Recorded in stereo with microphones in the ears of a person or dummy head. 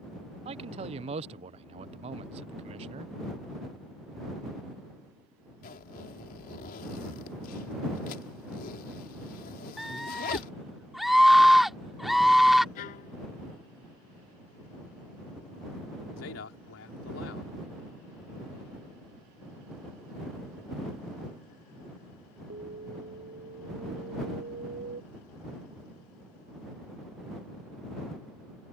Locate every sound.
0.5 s a man speaking: 35° right (ahead or behind)
5.6 s a zipper: 55° left (ahead or behind)
9.8 s a scream: centre (ahead or behind)
12.8 s a violin: 45° left (ahead or behind)
16.2 s a man speaking: 75° left (ahead or behind)
22.5 s an alarm: 50° right (ahead or behind)